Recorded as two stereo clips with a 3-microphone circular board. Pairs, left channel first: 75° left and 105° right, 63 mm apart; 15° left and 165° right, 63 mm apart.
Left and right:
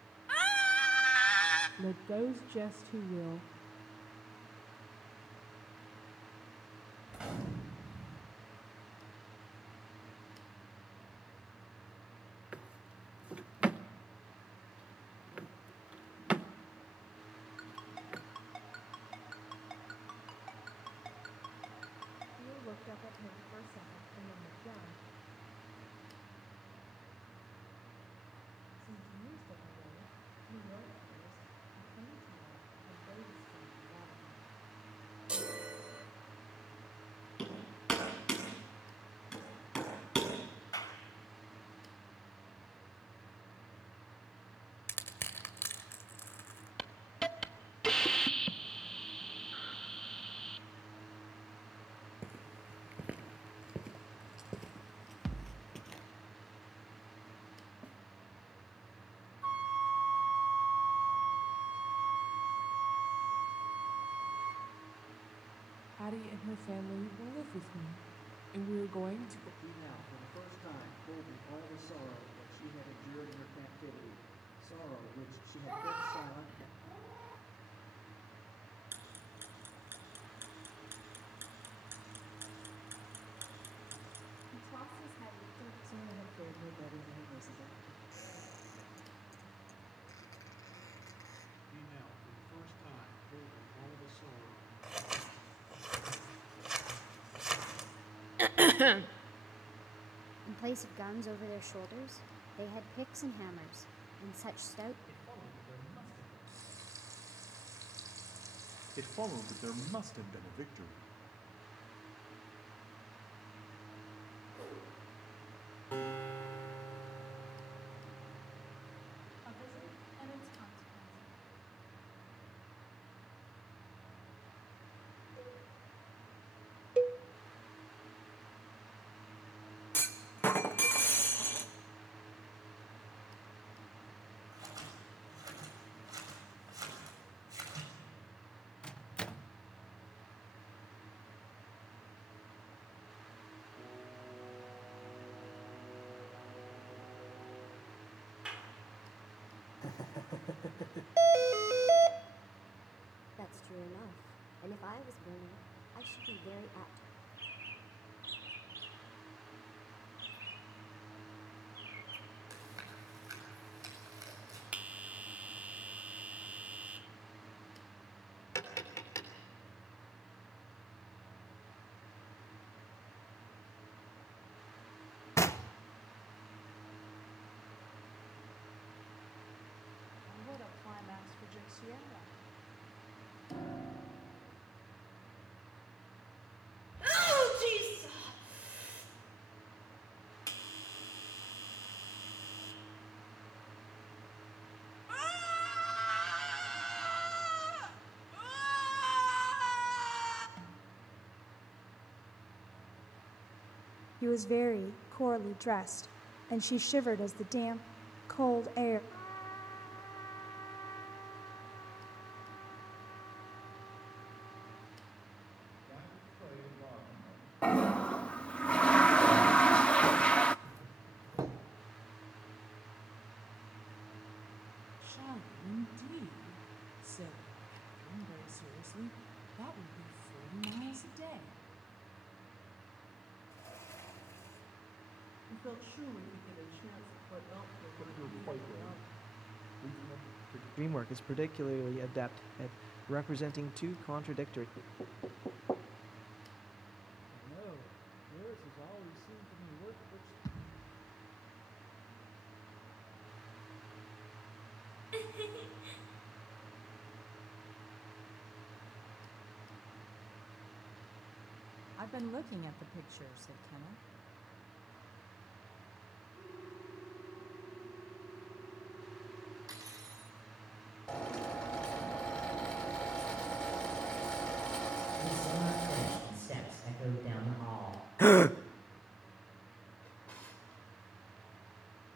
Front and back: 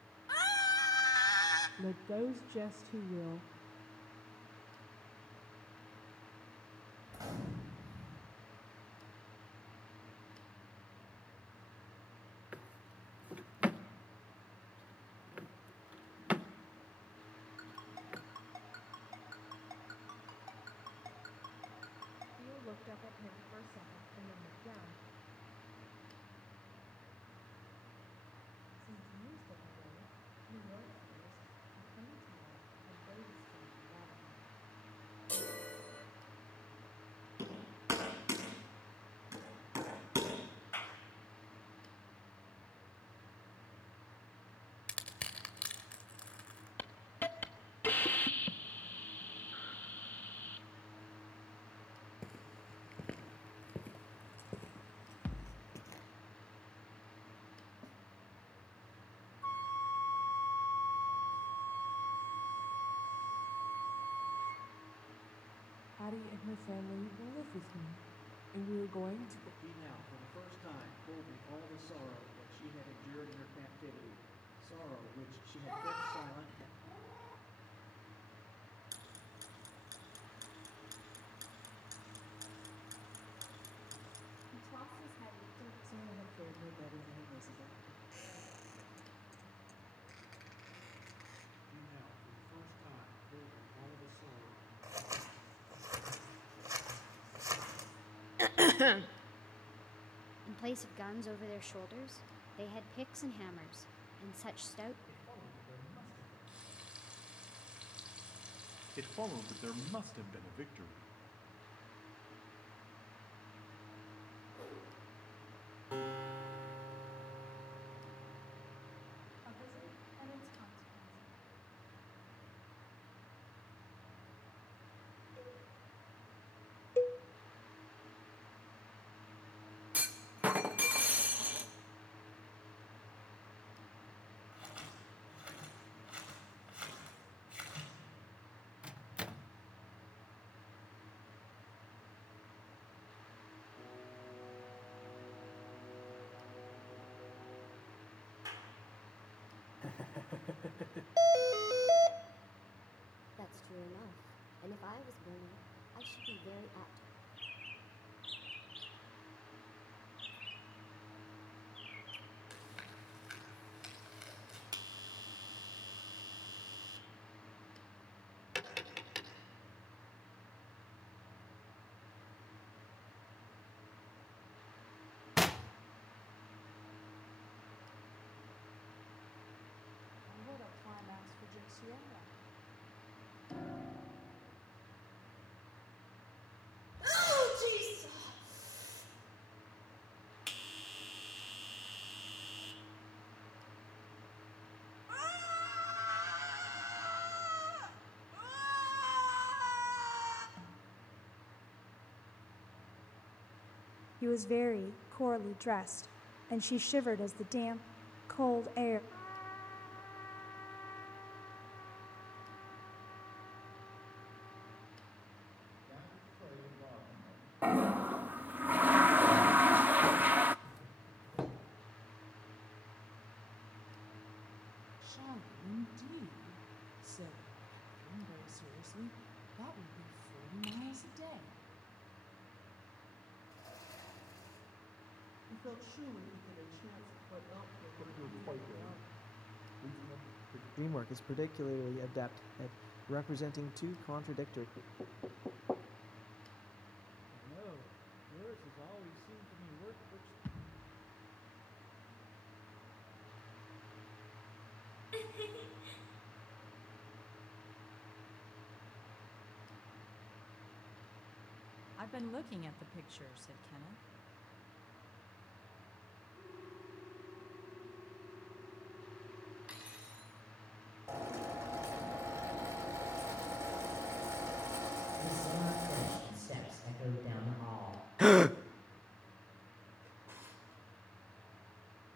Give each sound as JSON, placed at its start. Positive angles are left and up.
{"t": 0.3, "sound": "a scream", "azimuth_deg": 5, "distance_m": 1.4}
{"t": 1.8, "sound": "a woman speaking", "azimuth_deg": -140, "distance_m": 0.7}
{"t": 7.1, "sound": "a gunshot", "azimuth_deg": 180, "distance_m": 5.5}
{"t": 12.5, "sound": "a drawer", "azimuth_deg": -140, "distance_m": 0.7}
{"t": 17.6, "sound": "a ringtone", "azimuth_deg": 175, "distance_m": 3.5}
{"t": 22.4, "sound": "a woman speaking", "azimuth_deg": 125, "distance_m": 1.7}
{"t": 28.8, "sound": "a woman speaking", "azimuth_deg": -130, "distance_m": 2.5}
{"t": 35.3, "sound": "a chime", "azimuth_deg": -35, "distance_m": 1.7}
{"t": 37.4, "sound": "hammering", "azimuth_deg": 160, "distance_m": 7.0}
{"t": 40.7, "sound": "a clap", "azimuth_deg": 65, "distance_m": 6.0}
{"t": 44.9, "sound": "crushing", "azimuth_deg": 75, "distance_m": 1.7}
{"t": 46.8, "sound": "a hiss", "azimuth_deg": 5, "distance_m": 1.1}
{"t": 52.2, "sound": "footsteps", "azimuth_deg": -70, "distance_m": 2.0}
{"t": 55.2, "sound": "a thud", "azimuth_deg": -10, "distance_m": 1.0}
{"t": 57.8, "sound": "a snare drum", "azimuth_deg": -170, "distance_m": 2.0}
{"t": 59.4, "sound": "a flute", "azimuth_deg": -35, "distance_m": 4.0}
{"t": 66.0, "sound": "a woman speaking", "azimuth_deg": -20, "distance_m": 1.6}
{"t": 69.6, "sound": "a man speaking", "azimuth_deg": 75, "distance_m": 3.0}
{"t": 75.7, "sound": "a cat meowing", "azimuth_deg": -55, "distance_m": 1.1}
{"t": 78.9, "sound": "ticking", "azimuth_deg": -155, "distance_m": 4.5}
{"t": 84.5, "sound": "a woman speaking", "azimuth_deg": 35, "distance_m": 2.5}
{"t": 85.8, "sound": "a woman speaking", "azimuth_deg": -125, "distance_m": 2.5}
{"t": 88.1, "sound": "a squeak", "azimuth_deg": 100, "distance_m": 6.0}
{"t": 91.7, "sound": "a man speaking", "azimuth_deg": 155, "distance_m": 5.0}
{"t": 94.8, "sound": "scissors", "azimuth_deg": 175, "distance_m": 3.0}
{"t": 98.4, "sound": "throat clearing", "azimuth_deg": -145, "distance_m": 0.5}
{"t": 100.5, "sound": "a woman speaking", "azimuth_deg": -65, "distance_m": 0.8}
{"t": 105.1, "sound": "a man speaking", "azimuth_deg": -40, "distance_m": 6.5}
{"t": 106.5, "sound": "frying", "azimuth_deg": -95, "distance_m": 2.5}
{"t": 109.0, "sound": "a man speaking", "azimuth_deg": -100, "distance_m": 1.9}
{"t": 114.5, "sound": "a whoosh", "azimuth_deg": -50, "distance_m": 6.5}
{"t": 115.9, "sound": "a guitar", "azimuth_deg": 135, "distance_m": 5.5}
{"t": 119.5, "sound": "a woman speaking", "azimuth_deg": 160, "distance_m": 8.0}
{"t": 125.4, "sound": "a cowbell", "azimuth_deg": 90, "distance_m": 3.5}
{"t": 127.0, "sound": "a cowbell", "azimuth_deg": -30, "distance_m": 0.9}
{"t": 129.9, "sound": "a clunk", "azimuth_deg": 130, "distance_m": 1.3}
{"t": 134.5, "sound": "scissors", "azimuth_deg": -95, "distance_m": 6.5}
{"t": 138.8, "sound": "a microwave", "azimuth_deg": 135, "distance_m": 0.5}
{"t": 143.8, "sound": "singing", "azimuth_deg": -35, "distance_m": 6.5}
{"t": 148.4, "sound": "a clap", "azimuth_deg": 180, "distance_m": 3.5}
{"t": 149.8, "sound": "laughter", "azimuth_deg": 85, "distance_m": 1.5}
{"t": 151.2, "sound": "a doorbell", "azimuth_deg": -145, "distance_m": 0.8}
{"t": 153.4, "sound": "a woman speaking", "azimuth_deg": 35, "distance_m": 1.4}
{"t": 156.0, "sound": "a bird", "azimuth_deg": -65, "distance_m": 2.0}
{"t": 162.5, "sound": "chewing", "azimuth_deg": -85, "distance_m": 7.5}
{"t": 164.7, "sound": "a bell", "azimuth_deg": -170, "distance_m": 0.8}
{"t": 168.6, "sound": "tapping", "azimuth_deg": 105, "distance_m": 3.0}
{"t": 175.4, "sound": "knocking", "azimuth_deg": 110, "distance_m": 0.6}
{"t": 180.3, "sound": "a woman speaking", "azimuth_deg": 180, "distance_m": 2.5}
{"t": 183.5, "sound": "a piano", "azimuth_deg": 85, "distance_m": 6.0}
{"t": 186.9, "sound": "a shout", "azimuth_deg": -175, "distance_m": 8.0}
{"t": 190.5, "sound": "a bell", "azimuth_deg": 100, "distance_m": 2.0}
{"t": 195.1, "sound": "a scream", "azimuth_deg": 160, "distance_m": 1.7}
{"t": 200.6, "sound": "a snare drum", "azimuth_deg": 165, "distance_m": 2.5}
{"t": 204.2, "sound": "a woman speaking", "azimuth_deg": 55, "distance_m": 0.7}
{"t": 209.1, "sound": "a trumpet", "azimuth_deg": 60, "distance_m": 1.4}
{"t": 215.9, "sound": "a man speaking", "azimuth_deg": -145, "distance_m": 7.5}
{"t": 217.6, "sound": "a toilet flushing", "azimuth_deg": 140, "distance_m": 0.5}
{"t": 220.7, "sound": "a doorbell", "azimuth_deg": -80, "distance_m": 1.6}
{"t": 225.0, "sound": "a woman speaking", "azimuth_deg": -150, "distance_m": 1.7}
{"t": 230.6, "sound": "typing on a keyboard", "azimuth_deg": -45, "distance_m": 9.0}
{"t": 233.4, "sound": "a sliding door", "azimuth_deg": 35, "distance_m": 4.0}
{"t": 235.5, "sound": "a woman speaking", "azimuth_deg": -160, "distance_m": 3.0}
{"t": 238.0, "sound": "a man speaking", "azimuth_deg": -170, "distance_m": 2.5}
{"t": 240.8, "sound": "a man speaking", "azimuth_deg": 0, "distance_m": 0.7}
{"t": 244.8, "sound": "knocking", "azimuth_deg": 90, "distance_m": 0.6}
{"t": 247.3, "sound": "a man speaking", "azimuth_deg": 80, "distance_m": 1.3}
{"t": 250.4, "sound": "a thud", "azimuth_deg": 80, "distance_m": 5.5}
{"t": 255.1, "sound": "a giggle", "azimuth_deg": -45, "distance_m": 4.0}
{"t": 262.0, "sound": "a woman speaking", "azimuth_deg": -80, "distance_m": 1.0}
{"t": 266.4, "sound": "a ringtone", "azimuth_deg": -90, "distance_m": 9.0}
{"t": 269.7, "sound": "cutlery clinking", "azimuth_deg": -95, "distance_m": 7.5}
{"t": 271.1, "sound": "a drill", "azimuth_deg": 150, "distance_m": 4.5}
{"t": 275.2, "sound": "a man speaking", "azimuth_deg": -150, "distance_m": 8.0}
{"t": 278.2, "sound": "a gasp", "azimuth_deg": 120, "distance_m": 0.5}
{"t": 280.0, "sound": "a drawer", "azimuth_deg": 145, "distance_m": 4.5}